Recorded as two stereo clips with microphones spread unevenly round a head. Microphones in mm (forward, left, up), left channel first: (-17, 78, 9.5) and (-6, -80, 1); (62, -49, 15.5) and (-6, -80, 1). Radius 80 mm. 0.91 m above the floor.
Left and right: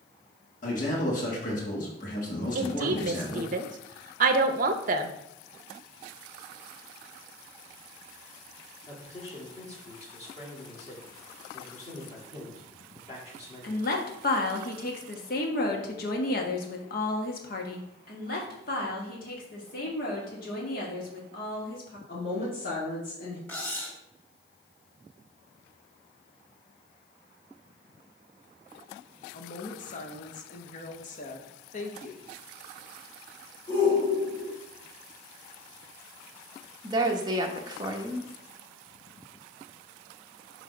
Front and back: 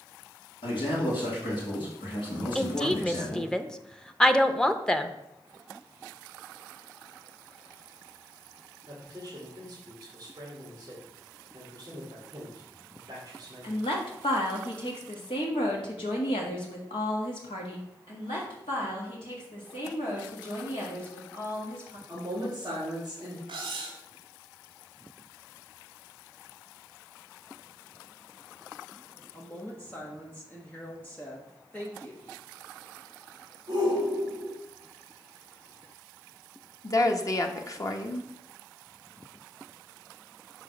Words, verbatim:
An example of such principles, perhaps the most important. Indeed, Miss Stevens. I don't want them. A petition institutes for strangling city, and pursued by Pint, factious measures. And left file, he takes the same road to join the others with all his party. And left file, he takes the same road to join the others with all his party. A moment's silence and... A moment's silence, and Harold said, "Thank you." There's the epic for you.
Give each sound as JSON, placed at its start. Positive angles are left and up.
{"t": 0.6, "sound": "a man speaking", "azimuth_deg": 55, "distance_m": 1.8}
{"t": 2.5, "sound": "a woman speaking", "azimuth_deg": -60, "distance_m": 0.6}
{"t": 8.9, "sound": "a man speaking", "azimuth_deg": 145, "distance_m": 3.0}
{"t": 13.6, "sound": "a woman speaking", "azimuth_deg": 60, "distance_m": 1.2}
{"t": 18.1, "sound": "a woman speaking", "azimuth_deg": 55, "distance_m": 2.0}
{"t": 22.1, "sound": "a woman speaking", "azimuth_deg": 125, "distance_m": 2.5}
{"t": 23.5, "sound": "cutlery clinking", "azimuth_deg": 175, "distance_m": 1.7}
{"t": 29.3, "sound": "a woman speaking", "azimuth_deg": 105, "distance_m": 1.0}
{"t": 33.7, "sound": "a shout", "azimuth_deg": 130, "distance_m": 4.0}
{"t": 36.8, "sound": "a woman speaking", "azimuth_deg": -20, "distance_m": 0.9}